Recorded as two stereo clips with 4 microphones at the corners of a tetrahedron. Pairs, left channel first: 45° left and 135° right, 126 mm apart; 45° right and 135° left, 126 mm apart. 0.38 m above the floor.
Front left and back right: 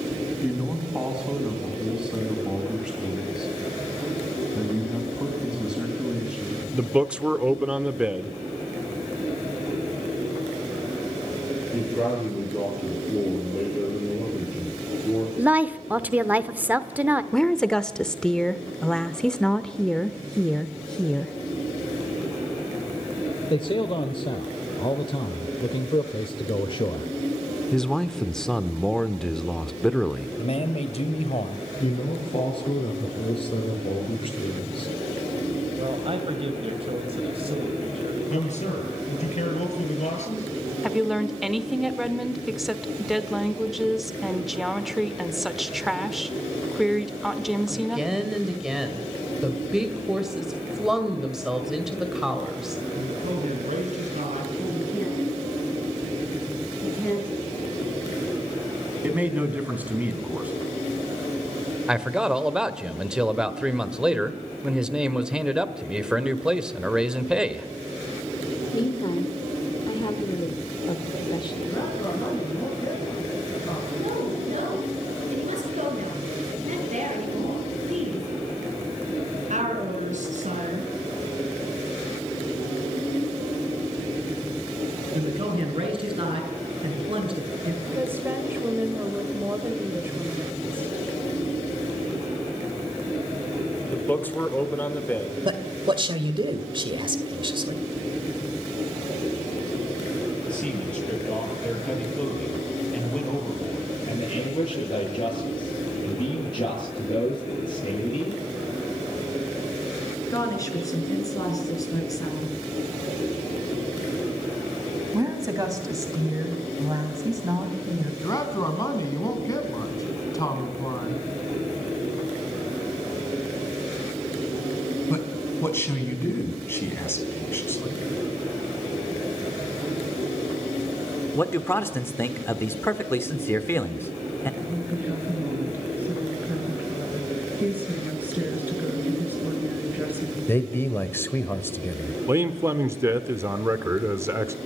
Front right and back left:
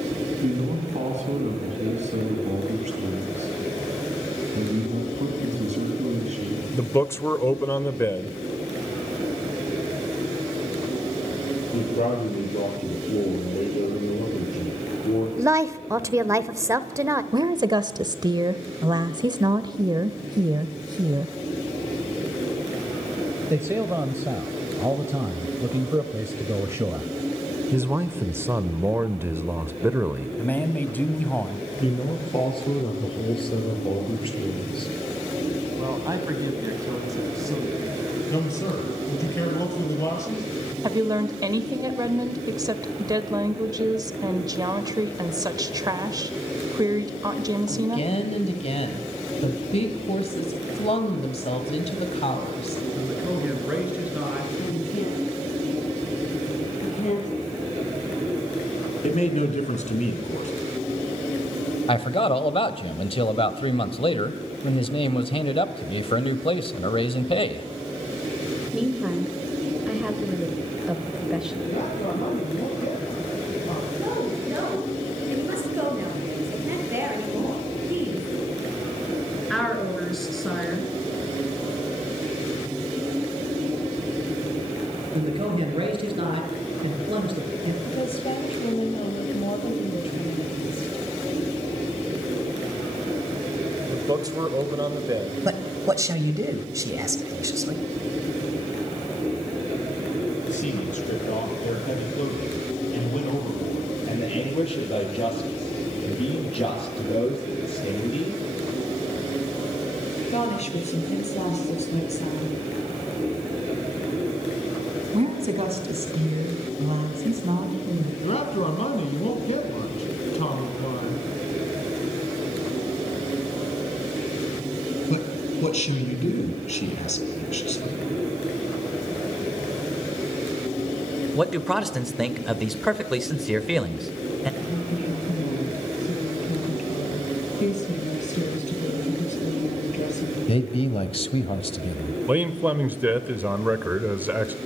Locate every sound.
0.4 s a man speaking: 140° left, 3.5 m
6.7 s a man speaking: 65° right, 0.8 m
11.7 s a man speaking: 40° right, 6.5 m
15.4 s a woman speaking: 160° left, 0.8 m
17.3 s a woman speaking: 125° left, 0.9 m
23.5 s a man speaking: 75° left, 1.1 m
27.7 s a man speaking: 125° left, 0.8 m
30.4 s a man speaking: 30° left, 2 m
31.8 s a man speaking: straight ahead, 6.5 m
35.8 s a man speaking: 165° right, 2.5 m
38.3 s a man speaking: 20° left, 8 m
40.8 s a woman speaking: 140° left, 1.2 m
47.7 s a woman speaking: 50° right, 1.8 m
52.9 s a man speaking: 145° right, 6.5 m
54.6 s a woman speaking: 35° right, 6 m
59.0 s a man speaking: 60° right, 4 m
61.9 s a man speaking: 55° right, 1.4 m
68.7 s a woman speaking: 55° left, 1.7 m
71.7 s a man speaking: 20° right, 6 m
74.0 s a woman speaking: 155° right, 7.5 m
79.5 s a woman speaking: 130° right, 4.5 m
85.1 s a man speaking: straight behind, 7 m
87.8 s a woman speaking: 65° right, 1.9 m
93.9 s a man speaking: 110° left, 1.4 m
95.5 s a man speaking: 170° right, 2 m
100.5 s a man speaking: 35° right, 9 m
104.0 s a man speaking: 5° right, 8 m
110.3 s a woman speaking: 15° right, 6 m
115.1 s a woman speaking: 165° left, 3.5 m
118.2 s a man speaking: 15° right, 3.5 m
125.1 s a man speaking: 25° right, 4 m
131.3 s a man speaking: 55° left, 1.3 m
134.6 s a woman speaking: 60° right, 7 m
140.5 s a man speaking: 25° right, 1.5 m
142.3 s a man speaking: 170° right, 1.1 m